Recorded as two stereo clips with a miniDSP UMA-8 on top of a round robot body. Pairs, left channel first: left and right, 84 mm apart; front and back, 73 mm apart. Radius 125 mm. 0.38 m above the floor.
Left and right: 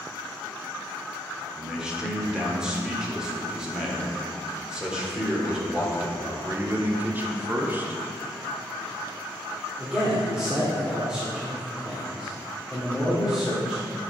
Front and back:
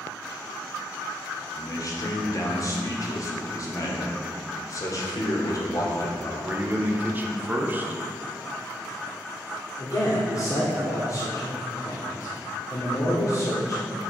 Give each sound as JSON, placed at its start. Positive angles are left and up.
{"t": 1.6, "sound": "a man speaking", "azimuth_deg": -10, "distance_m": 1.7}
{"t": 6.4, "sound": "a man speaking", "azimuth_deg": -140, "distance_m": 1.1}
{"t": 9.8, "sound": "a man speaking", "azimuth_deg": -10, "distance_m": 1.4}